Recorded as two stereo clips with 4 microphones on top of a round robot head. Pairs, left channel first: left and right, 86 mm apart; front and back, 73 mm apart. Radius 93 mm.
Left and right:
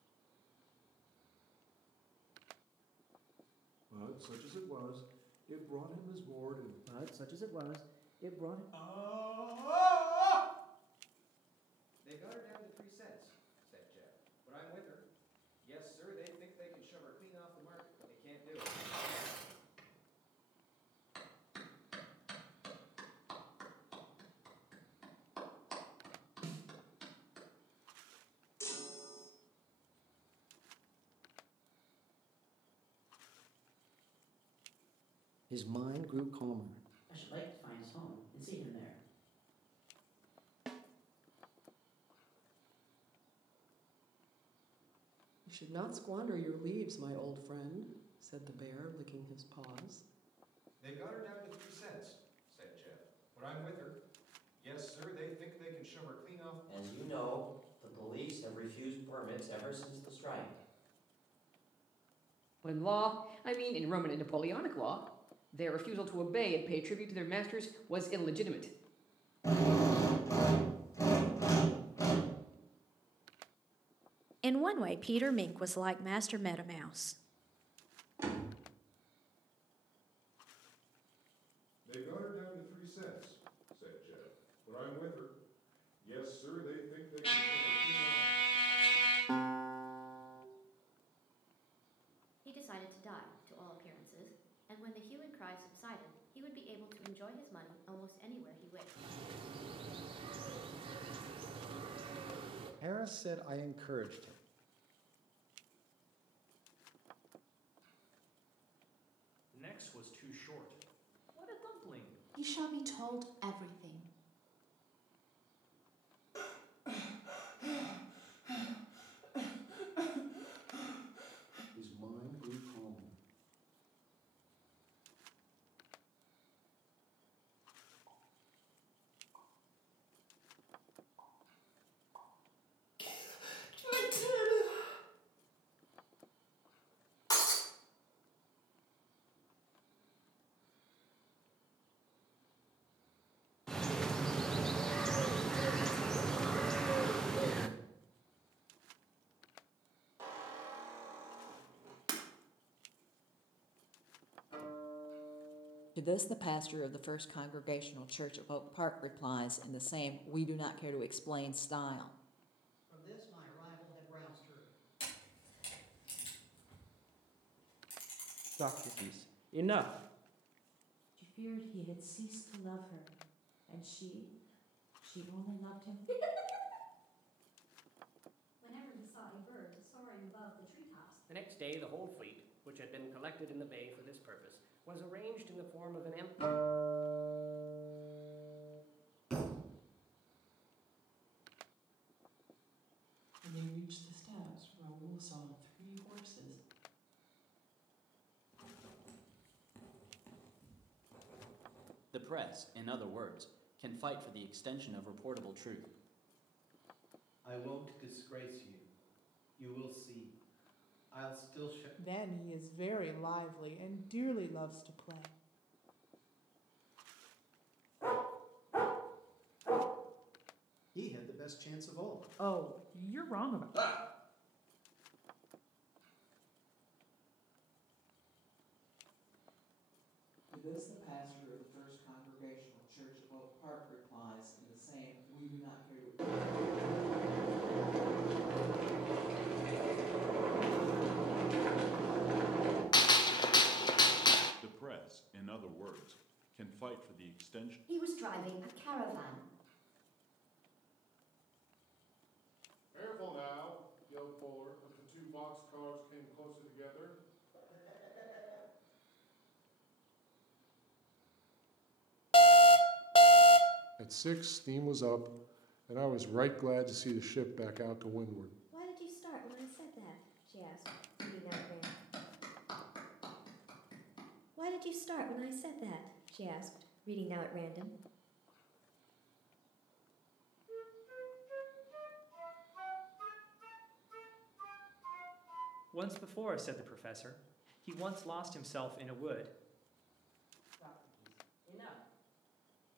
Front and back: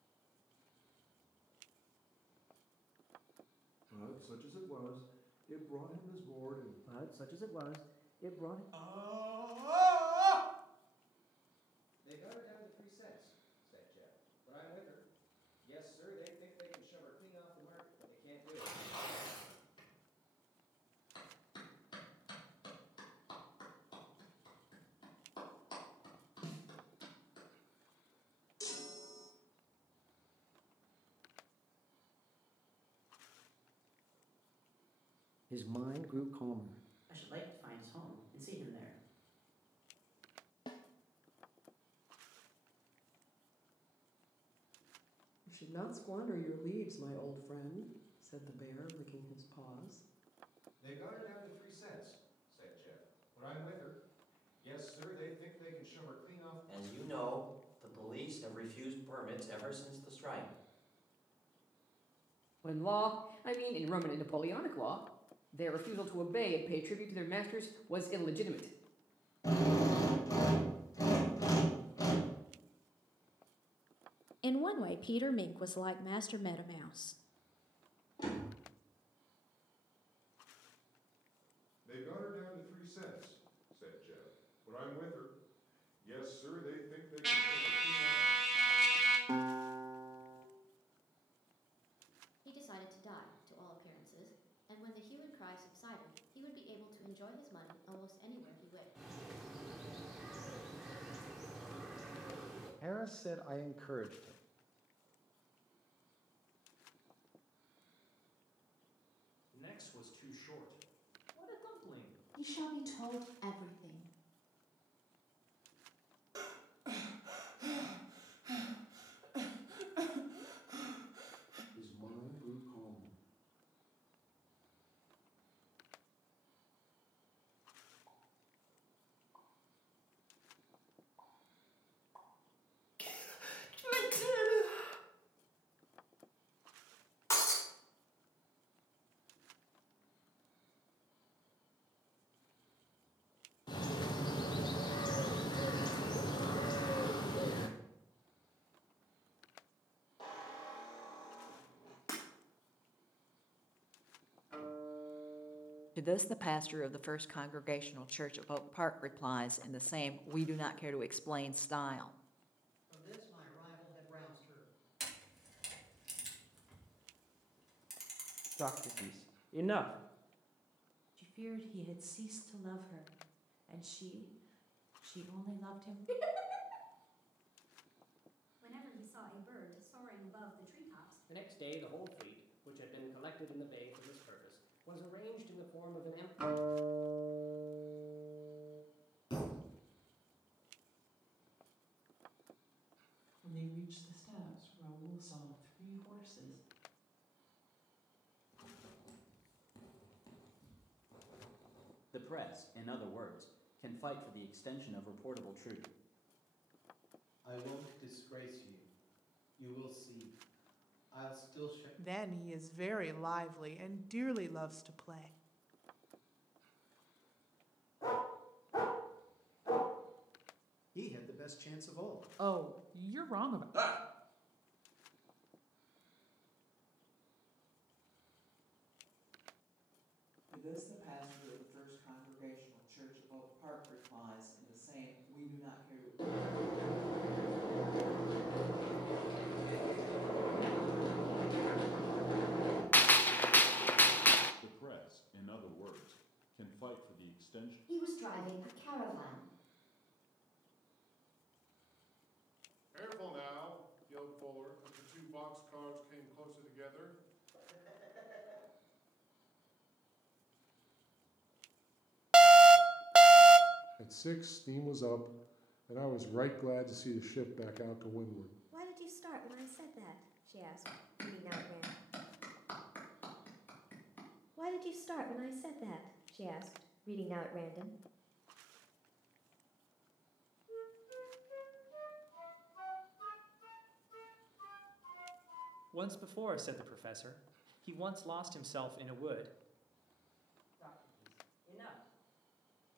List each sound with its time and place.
3.9 s a man speaking: 65° right, 1.4 m
6.9 s a man speaking: 70° right, 0.7 m
8.7 s a scream: 145° left, 2.5 m
12.0 s a man speaking: 15° left, 2.5 m
18.6 s tearing paper: 5° left, 5.5 m
21.1 s a clap: straight ahead, 4 m
26.4 s a snare drum: 40° right, 2 m
28.6 s a chime: 35° left, 1.5 m
35.5 s a man speaking: 110° right, 0.7 m
37.1 s a man speaking: 130° left, 2.5 m
40.7 s a snare drum: 5° right, 0.6 m
45.5 s a woman speaking: 55° right, 1.4 m
50.8 s a man speaking: 10° right, 5.5 m
56.7 s a man speaking: 80° left, 6.5 m
62.6 s a man speaking: 20° left, 0.7 m
69.4 s a drill: 40° left, 2 m
74.4 s a woman speaking: straight ahead, 0.6 m
78.2 s a door slam: 30° right, 2.5 m
81.8 s a man speaking: 80° left, 3 m
87.2 s a trumpet: 95° left, 2.0 m
89.3 s a guitar: 175° left, 1.1 m
92.5 s a woman speaking: 20° left, 2.0 m
99.0 s a bird: 95° right, 1.4 m
102.8 s a man speaking: 85° right, 0.6 m
109.5 s a man speaking: 15° left, 2.5 m
112.4 s a woman speaking: 45° right, 1.6 m
116.3 s breathing: 150° left, 1.4 m
121.7 s a man speaking: 15° right, 4.5 m
128.1 s a pop: 90° right, 1.9 m
133.0 s a sneeze: 70° left, 2.0 m
137.3 s breaking glass: 50° left, 4.5 m
143.7 s a bird: 5° left, 0.9 m
150.2 s a squeak: 35° right, 2.5 m
152.1 s breaking glass: 60° right, 1.9 m
154.5 s a guitar: 75° left, 7 m
156.0 s a woman speaking: 75° left, 0.5 m
162.9 s a man speaking: 60° left, 6 m
165.0 s a camera shutter: 95° left, 5 m
168.6 s a man speaking: 90° right, 0.6 m
171.2 s a woman speaking: 100° left, 1.4 m
176.1 s a giggle: 80° left, 7 m
178.6 s a woman speaking: 125° left, 3.5 m
181.3 s a man speaking: 25° right, 1.8 m
186.4 s a guitar: 105° left, 4 m
189.3 s a thud: 10° left, 4.5 m
193.4 s a woman speaking: 70° right, 3 m
198.5 s writing: 25° left, 2 m
202.1 s a man speaking: 55° right, 1.1 m
207.4 s a man speaking: 25° left, 4 m
212.0 s a woman speaking: 85° left, 0.5 m
218.0 s a dog barking: 30° left, 2 m
220.9 s a man speaking: 50° left, 1.6 m
222.4 s a woman speaking: 155° left, 0.8 m
223.7 s a shout: 130° left, 1.8 m
230.5 s a woman speaking: 135° left, 3 m
236.2 s boiling: 10° right, 3.5 m
242.9 s a gunshot: 60° left, 0.6 m
244.6 s a man speaking: 5° left, 0.8 m
247.9 s a woman speaking: 25° right, 4.5 m
252.9 s a man speaking: 95° left, 4 m
257.5 s laughter: 80° left, 5 m
262.3 s an alarm: 105° left, 0.6 m
264.0 s a man speaking: 45° right, 0.8 m
268.7 s a woman speaking: 135° left, 1.4 m
270.9 s a clap: 65° left, 3 m
274.6 s a woman speaking: 85° right, 1.0 m
280.7 s a flute: 5° right, 6 m
285.9 s a man speaking: 175° left, 0.8 m
290.8 s a man speaking: 55° left, 6 m